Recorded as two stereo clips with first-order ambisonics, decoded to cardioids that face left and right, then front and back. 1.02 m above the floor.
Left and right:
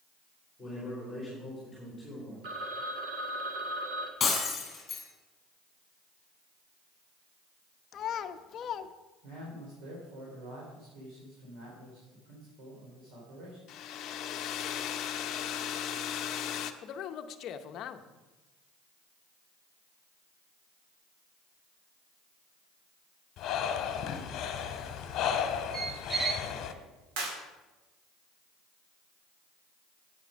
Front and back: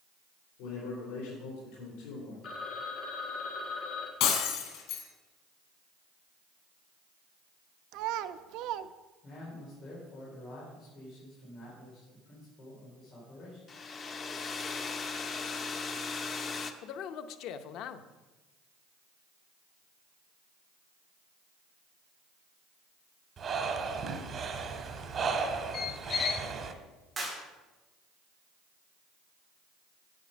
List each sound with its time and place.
0.6 s a man speaking: straight ahead, 3 m
2.4 s a phone ringing: 55° right, 1.6 m
4.2 s breaking glass: 20° left, 2.5 m
7.9 s a child speaking: 145° left, 0.6 m
9.2 s a man speaking: 60° right, 3.5 m
13.7 s a hair dryer: 60° left, 0.7 m
16.8 s a man speaking: 40° left, 0.7 m
23.4 s breathing: 125° left, 1.0 m
25.7 s a squeak: 25° right, 0.6 m
27.2 s a clap: 100° right, 3 m